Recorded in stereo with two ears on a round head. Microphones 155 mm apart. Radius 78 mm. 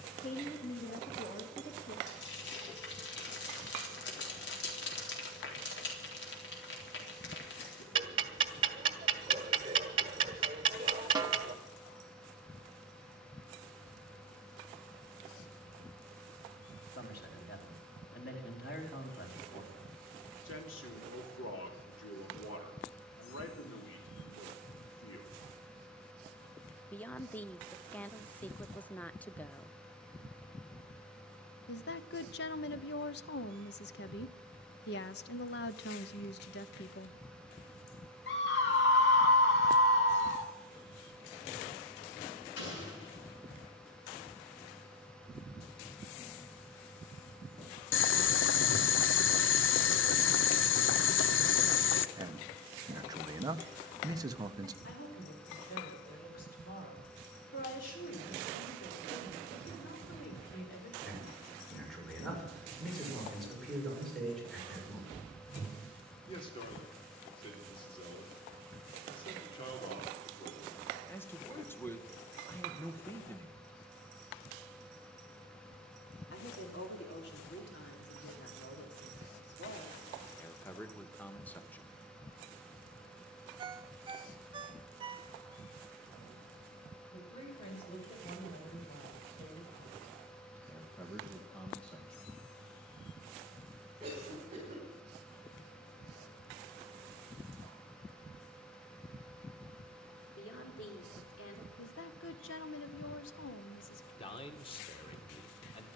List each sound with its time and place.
0.2 s a woman speaking: 55° left (ahead or behind), 3 m
2.1 s frying: 75° left (ahead or behind), 3.5 m
8.0 s ticking: 30° right (ahead or behind), 1.4 m
11.2 s a snare drum: 25° right (ahead or behind), 1.1 m
16.9 s a man speaking: 60° left (ahead or behind), 4.5 m
20.4 s a man speaking: 85° left, 3.5 m
26.9 s a woman speaking: 10° left (ahead or behind), 0.5 m
31.7 s a woman speaking: 65° left (ahead or behind), 0.9 m
38.3 s a scream: 65° left (ahead or behind), 2.5 m
42.6 s an explosion: 75° left (ahead or behind), 7 m
47.9 s boiling: 80° left, 0.7 m
52.2 s a man speaking: 20° right (ahead or behind), 1.1 m
54.8 s a woman speaking: 60° left (ahead or behind), 5.5 m
61.0 s a man speaking: 5° left (ahead or behind), 7 m
66.3 s a man speaking: 30° left (ahead or behind), 4 m
71.1 s a man speaking: 15° left (ahead or behind), 1.6 m
76.3 s a woman speaking: 70° left (ahead or behind), 4 m
80.4 s a man speaking: 10° left (ahead or behind), 1.2 m
83.6 s a ringtone: 30° right (ahead or behind), 0.9 m
87.1 s a woman speaking: 35° left (ahead or behind), 6.5 m
90.7 s a man speaking: 5° left (ahead or behind), 1.8 m
94.0 s a cough: 35° right (ahead or behind), 6 m
100.4 s a woman speaking: 80° left, 4 m
101.8 s a woman speaking: 80° left, 1.1 m
104.1 s a man speaking: 30° left (ahead or behind), 1.9 m